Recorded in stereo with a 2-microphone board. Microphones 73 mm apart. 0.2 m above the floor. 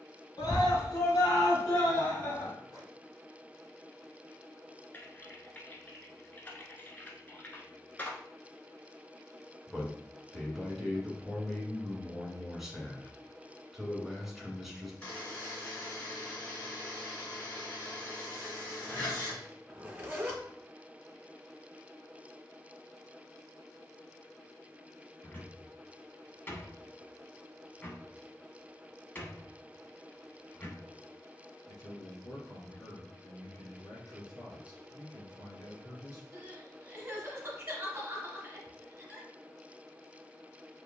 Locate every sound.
0.4 s a scream: 60° left (ahead or behind), 2.5 m; by 2.5 s 45° left (ahead or behind), 3.5 m
2.7 s a microwave: 45° left (ahead or behind), 2.5 m
4.9 s typing on a keyboard: 25° left (ahead or behind), 0.9 m
9.7 s a man speaking: centre (ahead or behind), 1.7 m
15.0 s a buzzer: 25° left (ahead or behind), 3 m
19.7 s a zipper: 25° right (ahead or behind), 1.5 m
25.2 s a cupboard door: 25° left (ahead or behind), 1.3 m
31.7 s a man speaking: 45° left (ahead or behind), 2.5 m
36.3 s crying: 35° right (ahead or behind), 1.9 m